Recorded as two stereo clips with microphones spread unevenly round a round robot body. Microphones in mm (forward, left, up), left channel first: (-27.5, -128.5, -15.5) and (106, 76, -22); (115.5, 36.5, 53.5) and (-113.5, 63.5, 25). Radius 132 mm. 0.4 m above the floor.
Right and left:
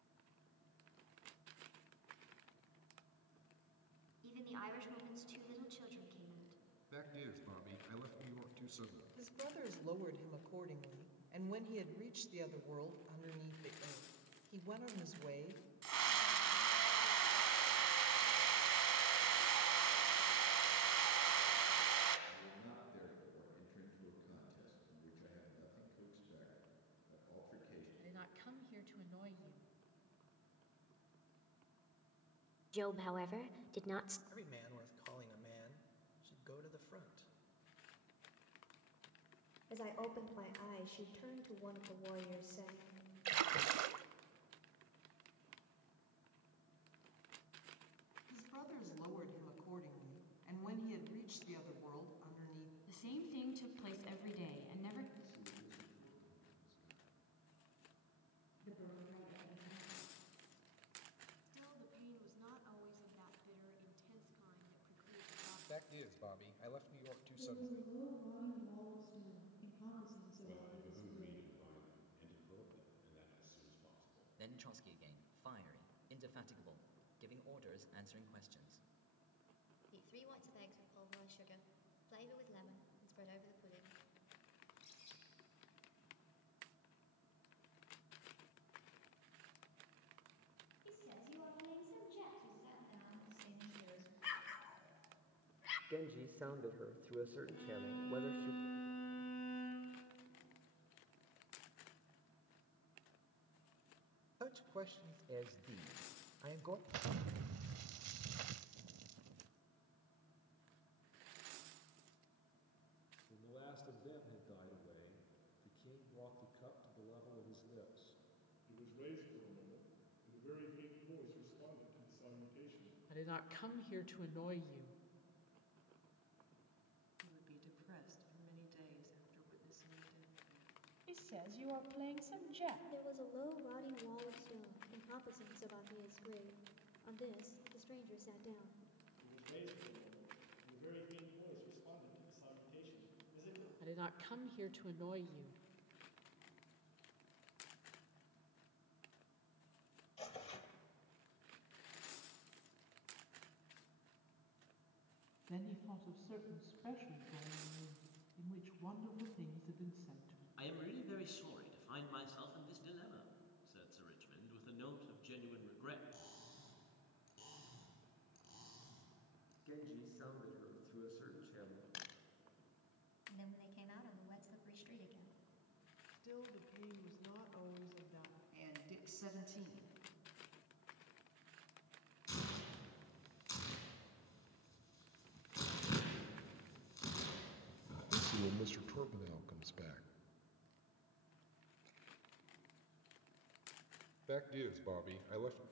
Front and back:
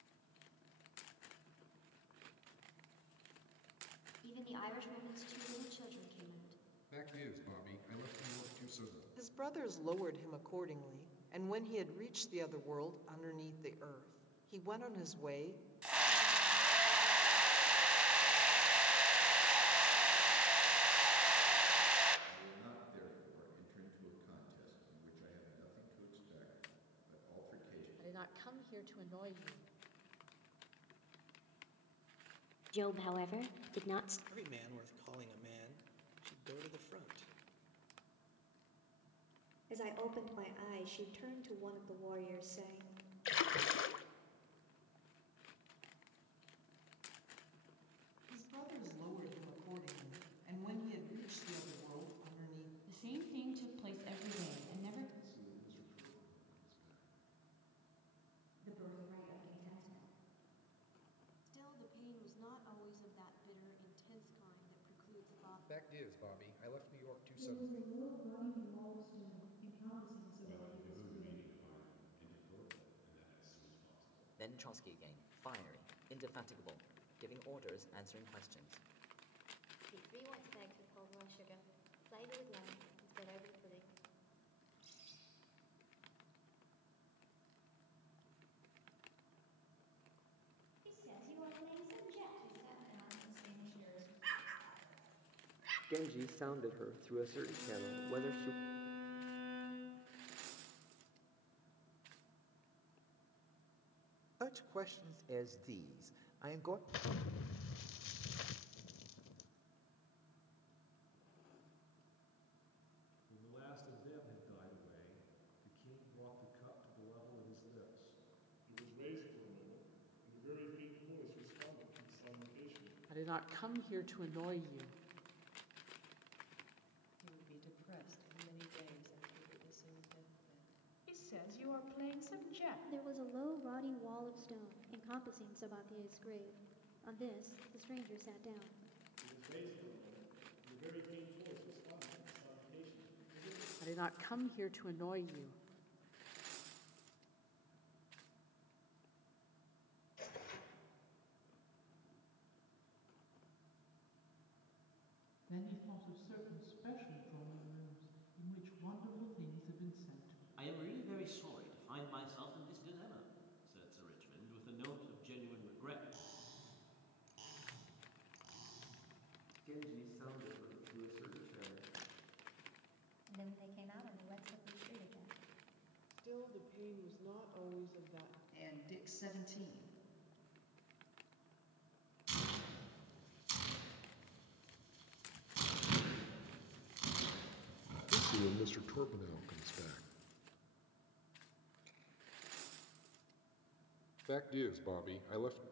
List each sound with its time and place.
4.2 s a woman speaking: 60° left, 4.5 m
6.9 s a man speaking: 30° left, 3 m
9.2 s a woman speaking: 95° left, 1.4 m
15.8 s a scream: 90° left, 2.5 m
22.3 s a man speaking: 165° right, 6.5 m
28.0 s a woman speaking: 105° left, 1.6 m
32.7 s a woman speaking: 30° right, 0.8 m
34.3 s a man speaking: 170° left, 1.1 m
39.7 s a woman speaking: 170° left, 1.5 m
43.2 s a splash: 35° left, 0.5 m
48.3 s a woman speaking: 125° right, 3.5 m
52.9 s a woman speaking: 120° right, 2.5 m
55.1 s a man speaking: 165° right, 6.5 m
58.6 s a woman speaking: 170° right, 5 m
61.5 s a woman speaking: 65° left, 3 m
65.7 s a man speaking: 60° right, 1.3 m
67.3 s a woman speaking: 55° right, 9.5 m
70.5 s a man speaking: 70° right, 6 m
74.4 s a man speaking: 75° left, 1.3 m
79.9 s a woman speaking: 95° right, 1.7 m
84.7 s a bird: 120° right, 6 m
90.8 s a woman speaking: 160° right, 9 m
92.4 s a woman speaking: 160° right, 10 m
94.2 s an explosion: 145° right, 1.2 m
95.9 s a man speaking: 125° left, 1.2 m
97.5 s a violin: 145° right, 10 m
104.4 s a man speaking: 115° left, 0.9 m
106.9 s an explosion: 30° left, 0.5 m
113.3 s a man speaking: 50° right, 4.5 m
118.7 s a man speaking: straight behind, 8.5 m
123.1 s a woman speaking: 140° right, 1.1 m
127.2 s a woman speaking: 45° left, 3 m
131.1 s a woman speaking: 5° right, 2 m
132.9 s a woman speaking: 140° right, 1.3 m
139.2 s a man speaking: 135° right, 8 m
143.8 s a woman speaking: 75° left, 0.8 m
150.2 s tearing paper: 60° right, 1.3 m
155.5 s a woman speaking: 40° right, 3 m
160.6 s a man speaking: 100° right, 4 m
166.1 s cutlery clinking: straight behind, 7 m
169.7 s a man speaking: 95° right, 5.5 m
171.9 s a camera shutter: 110° right, 0.9 m
173.3 s a woman speaking: 105° right, 2.5 m
176.2 s a woman speaking: 135° right, 1.6 m
178.5 s a man speaking: 45° left, 3 m
182.3 s tearing paper: 160° left, 3.5 m
188.1 s a man speaking: 20° left, 1.1 m
191.9 s a finger snap: 135° left, 9 m
194.3 s a man speaking: 50° left, 1.0 m